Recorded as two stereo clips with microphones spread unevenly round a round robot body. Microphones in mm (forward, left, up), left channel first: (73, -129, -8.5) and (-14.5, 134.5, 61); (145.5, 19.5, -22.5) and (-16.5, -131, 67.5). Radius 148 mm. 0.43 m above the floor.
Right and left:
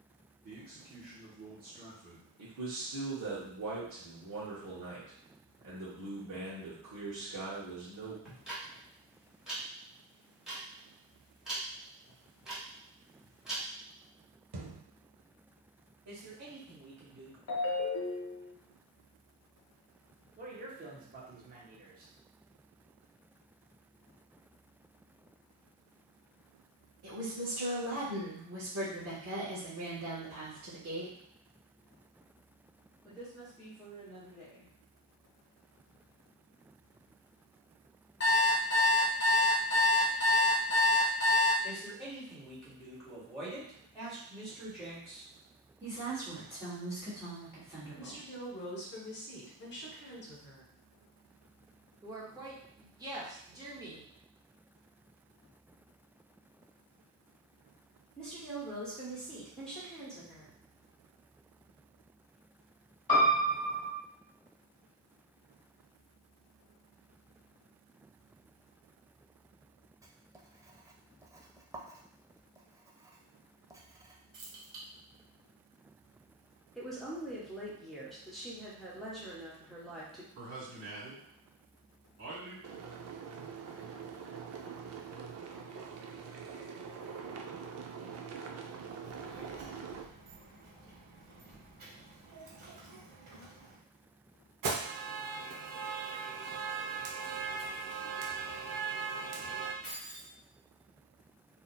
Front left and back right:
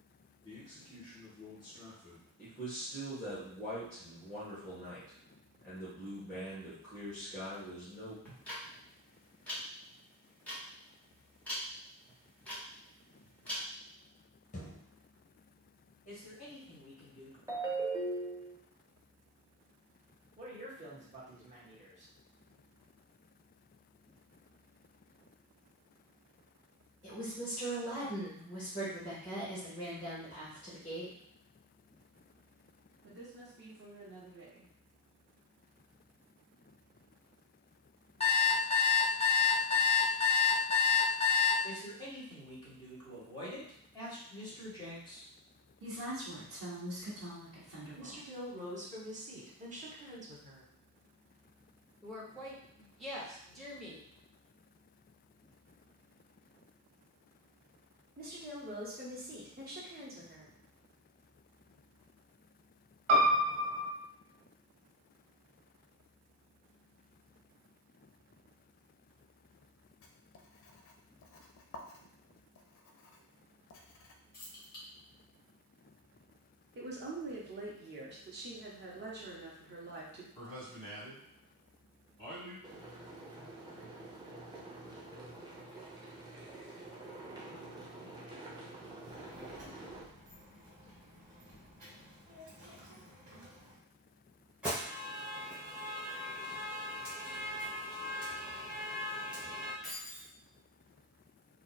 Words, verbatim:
The execution of Lord Stratford. It was still that white and wonderful night, and the blue band of clear sky was no... Is there anything we can do? What are your feelings about these man-eaters? It was Mister Aladdin, whispered Rebecca as they ran down the path to the gate. But this must be for another day. Is there anything we can do to avoid it? Asked Mister Jenks. These last words fell on Miss Caton like a thunderbolt. Mister Gill rose from his seat, then shook hands with her. You are quite... Yes, dear me. Mister Gill rose from his seat and shook hands with her. It was only of late years that she had had leisure enough in her life to... Her husband added, I knew...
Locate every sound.
0.4 s a man speaking: 45° left, 1.1 m
2.4 s a man speaking: 105° left, 1.2 m
8.2 s ticking: straight ahead, 1.4 m
14.5 s a thud: 90° left, 0.8 m
16.1 s a man speaking: 75° left, 1.7 m
17.5 s a ringtone: 50° right, 0.9 m
20.4 s a man speaking: 155° left, 1.0 m
27.0 s a woman speaking: 75° left, 1.3 m
33.0 s a woman speaking: 130° right, 0.9 m
38.2 s an alarm clock: 20° right, 1.3 m
41.6 s a man speaking: 5° left, 1.8 m
45.8 s a woman speaking: 155° right, 1.5 m
48.0 s a woman speaking: 70° right, 1.2 m
52.0 s a woman speaking: 20° left, 1.2 m
58.2 s a woman speaking: 105° right, 1.3 m
63.1 s a piano: 135° right, 1.3 m
70.0 s writing: 25° left, 0.5 m
74.3 s keys jangling: 60° left, 1.5 m
76.8 s a woman speaking: 120° right, 0.9 m
80.3 s a man speaking: 85° left, 1.9 m
82.6 s boiling: 130° left, 0.5 m
89.0 s a child speaking: 145° left, 1.7 m
94.6 s an alarm: 120° left, 0.8 m
99.8 s keys jangling: 20° right, 1.6 m